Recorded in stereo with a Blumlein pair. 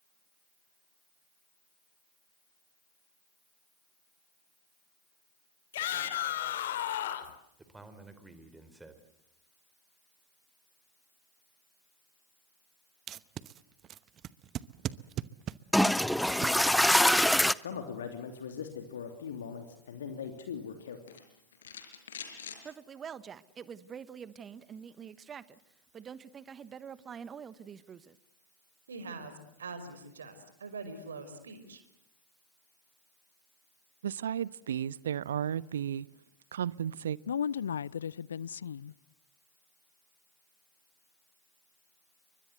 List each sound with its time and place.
5.7 s a shout: 55° left, 4 m
7.6 s a man speaking: 10° right, 4 m
13.1 s tape being pulled: 30° right, 0.9 m
15.7 s a toilet flushing: straight ahead, 0.7 m
17.6 s a man speaking: 65° left, 3 m
21.1 s a rattle: 65° left, 5 m
22.6 s a woman speaking: 25° right, 1.3 m
28.9 s a woman speaking: 65° right, 5.5 m
34.0 s a woman speaking: 65° right, 0.7 m
37.3 s a woman speaking: 70° left, 0.6 m